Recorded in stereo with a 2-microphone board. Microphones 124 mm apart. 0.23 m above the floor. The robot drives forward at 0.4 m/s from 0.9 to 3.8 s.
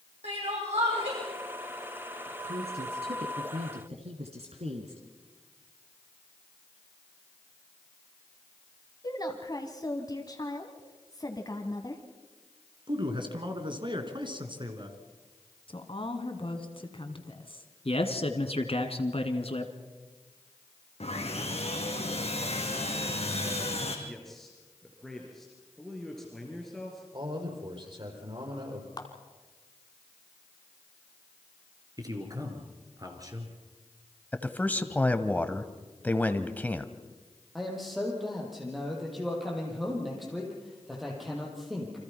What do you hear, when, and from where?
0.2 s crying: 65° right (ahead or behind), 8 m
2.4 s a woman speaking: 60° right (ahead or behind), 2.5 m; by 5.0 s 65° right (ahead or behind), 2.5 m
9.0 s a woman speaking: 35° left (ahead or behind), 1.7 m
12.9 s a man speaking: 45° right (ahead or behind), 3 m
15.7 s a woman speaking: 50° left (ahead or behind), 2.5 m
17.9 s a man speaking: 55° left (ahead or behind), 2 m
21.0 s sawing: 60° left (ahead or behind), 4 m
24.1 s a man speaking: 5° left (ahead or behind), 4 m
27.1 s a man speaking: 45° right (ahead or behind), 7 m
29.0 s a clap: 35° left (ahead or behind), 2.5 m
32.0 s a man speaking: 30° right (ahead or behind), 4 m
34.3 s a man speaking: 15° left (ahead or behind), 1.3 m
37.5 s a man speaking: centre (ahead or behind), 7.5 m